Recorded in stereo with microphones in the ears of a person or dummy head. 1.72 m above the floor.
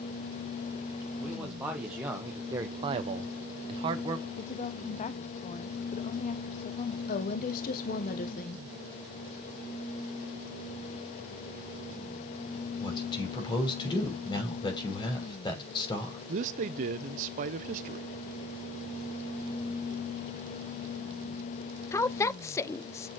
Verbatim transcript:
When one's body is young, it is very pliable, and hard work... It's about coming back before, but only after so long. A window's just one other thing. What do you propose to do now that you have that star? This they did in spite of history. How that sings!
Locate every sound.
1.2 s a man speaking: 5° right (ahead or behind), 3 m; by 4.3 s 25° right (ahead or behind), 1.7 m
4.4 s a woman speaking: 40° left (ahead or behind), 0.7 m
7.1 s a woman speaking: 55° left (ahead or behind), 1.2 m
12.8 s a man speaking: 25° left (ahead or behind), 5.5 m
16.3 s a man speaking: 40° right (ahead or behind), 0.6 m
21.9 s a woman speaking: 15° left (ahead or behind), 0.5 m